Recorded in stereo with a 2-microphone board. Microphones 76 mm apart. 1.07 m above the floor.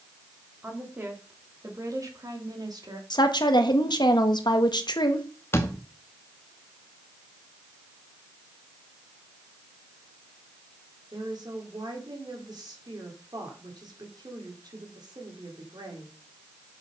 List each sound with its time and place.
0.6 s a woman speaking: 25° right (ahead or behind), 3 m; by 3.0 s 60° right (ahead or behind), 2.5 m
3.1 s a woman speaking: 70° left (ahead or behind), 1.5 m
5.5 s a door slam: 30° left (ahead or behind), 1.4 m
11.1 s a woman speaking: 65° right (ahead or behind), 3.5 m